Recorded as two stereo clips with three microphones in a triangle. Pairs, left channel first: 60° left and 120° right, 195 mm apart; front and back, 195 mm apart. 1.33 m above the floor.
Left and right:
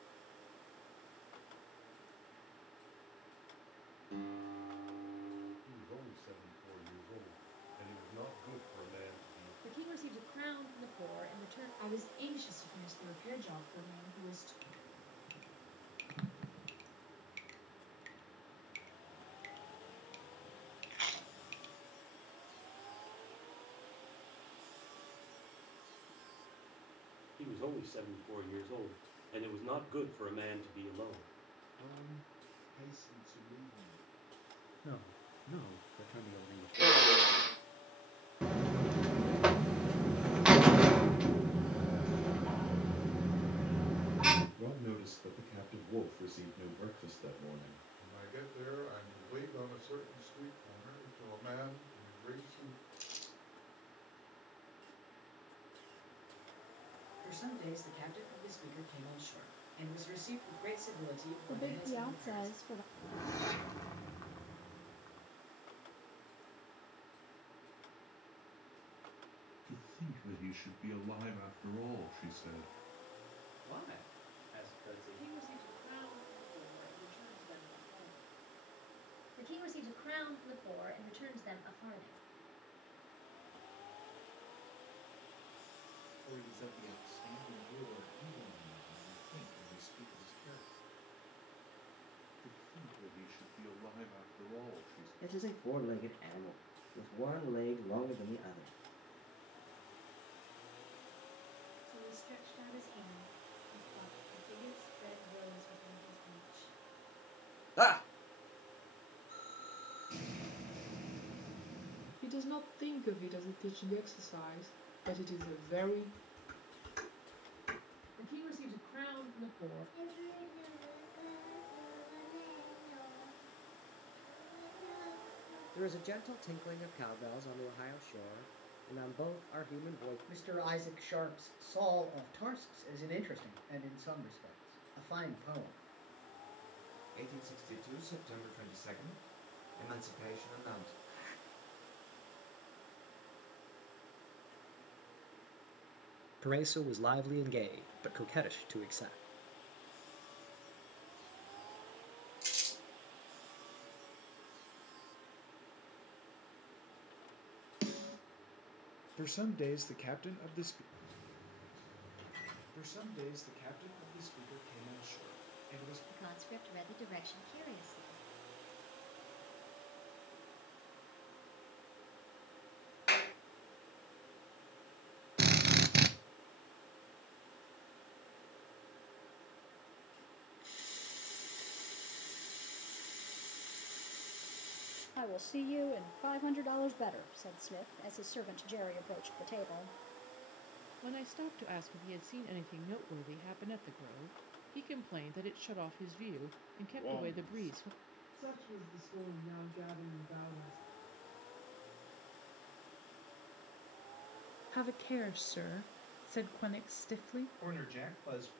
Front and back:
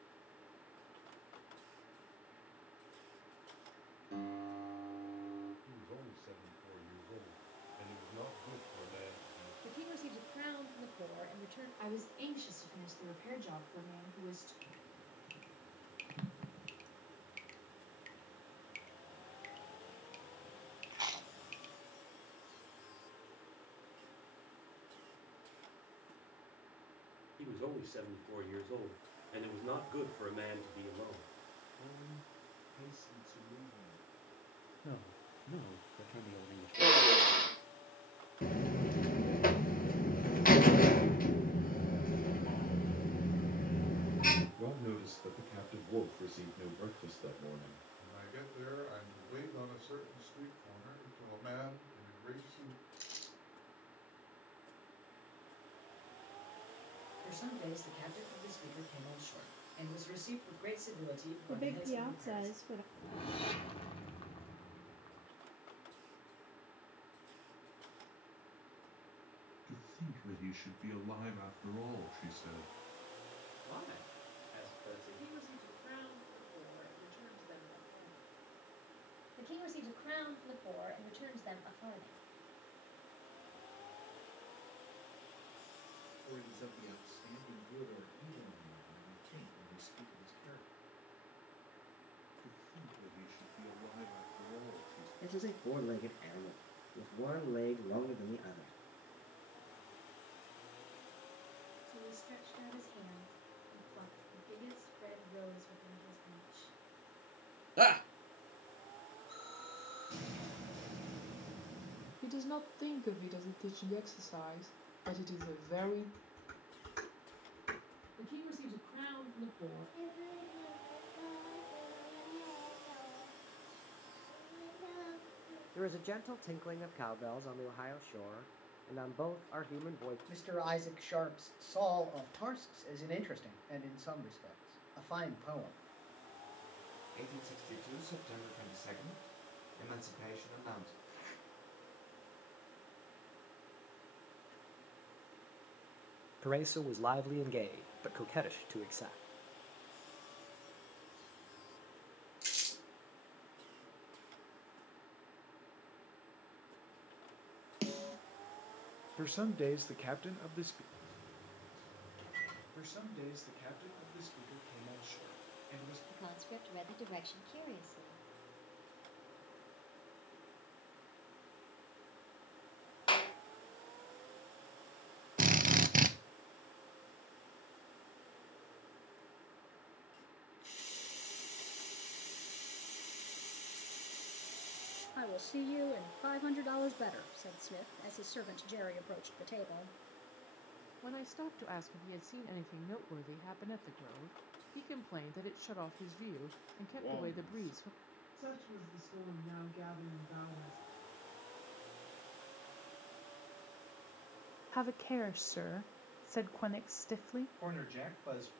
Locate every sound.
4.1 s a guitar: 150° right, 2 m
5.7 s a man speaking: 150° right, 4.5 m
9.6 s a woman speaking: 140° right, 0.8 m
11.8 s a woman speaking: 135° right, 4 m
14.6 s dripping: 140° right, 0.6 m
20.9 s chewing: 110° right, 0.9 m
27.4 s a man speaking: straight behind, 2.5 m
31.8 s a man speaking: 140° right, 4 m
34.8 s a man speaking: 40° left, 0.8 m
36.7 s a drill: 140° right, 2.5 m
38.4 s a buzzer: 35° right, 0.7 m
44.6 s a man speaking: 155° right, 2.5 m
48.0 s a man speaking: 160° right, 4.5 m
53.0 s crumpling: 10° left, 2.5 m
57.2 s a man speaking: 140° right, 4.5 m
61.5 s a woman speaking: 125° left, 0.6 m
62.9 s a whoosh: 10° left, 1.0 m
69.7 s a man speaking: 160° right, 5.5 m
73.7 s a man speaking: 130° right, 5.5 m
75.0 s a woman speaking: 170° right, 3 m
79.4 s a woman speaking: 120° right, 3 m
86.2 s a man speaking: 25° left, 2.0 m
92.4 s a man speaking: 160° left, 1.8 m
95.2 s a man speaking: 20° left, 1.5 m
101.9 s a woman speaking: 165° right, 4.5 m
107.8 s a shout: 135° left, 0.6 m
109.3 s an explosion: 165° right, 5 m
112.2 s a woman speaking: 70° left, 1.7 m
115.0 s dishes clattering: 155° right, 5.5 m
118.2 s a woman speaking: 120° right, 4 m
119.9 s singing: 80° left, 2.5 m
125.8 s a man speaking: 80° left, 0.6 m
130.3 s a man speaking: 95° right, 1.7 m
137.2 s a man speaking: 130° right, 5 m
141.1 s a zipper: 130° right, 4 m
146.4 s a man speaking: 105° right, 0.5 m
152.4 s crumpling: 150° right, 3.5 m
157.8 s a snare drum: 125° right, 1.2 m
159.2 s a man speaking: 100° left, 0.8 m
160.9 s a microwave: 135° right, 5 m
162.7 s a man speaking: 160° right, 3 m
166.1 s a woman speaking: 65° left, 1.4 m
173.1 s a clap: 60° left, 0.6 m
175.4 s a drill: 140° right, 0.5 m
180.6 s a running tap: 55° left, 1.0 m
185.2 s a woman speaking: 10° left, 0.5 m
191.0 s a woman speaking: 75° right, 0.6 m
196.9 s a man speaking: 20° left, 1.7 m
198.4 s a woman speaking: 145° right, 4 m
204.7 s a woman speaking: 80° left, 0.5 m
207.6 s a man speaking: 100° left, 2.5 m